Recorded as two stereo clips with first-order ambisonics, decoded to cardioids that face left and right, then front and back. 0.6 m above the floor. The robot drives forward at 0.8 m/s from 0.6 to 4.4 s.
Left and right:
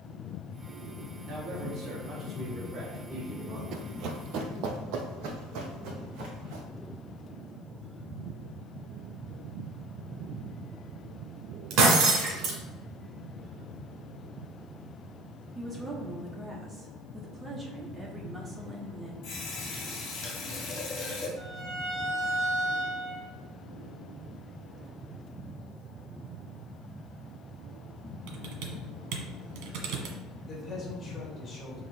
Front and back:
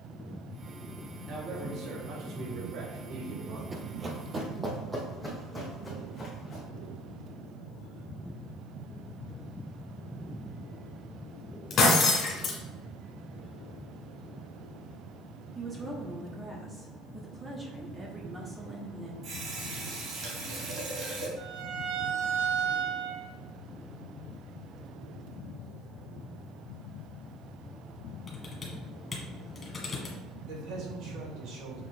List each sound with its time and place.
1.3 s a man speaking: 110° right, 1.9 m; by 3.6 s 150° right, 3 m
3.7 s running footsteps: 105° right, 0.7 m; by 6.6 s 85° right, 3 m
11.7 s breaking glass: 55° right, 2 m
15.6 s a woman speaking: 130° right, 1.1 m
19.2 s a running tap: 135° left, 2.5 m
21.4 s a violin: 165° right, 1.2 m
28.3 s typing on a keyboard: 75° right, 1.4 m
30.4 s a man speaking: 160° left, 2.5 m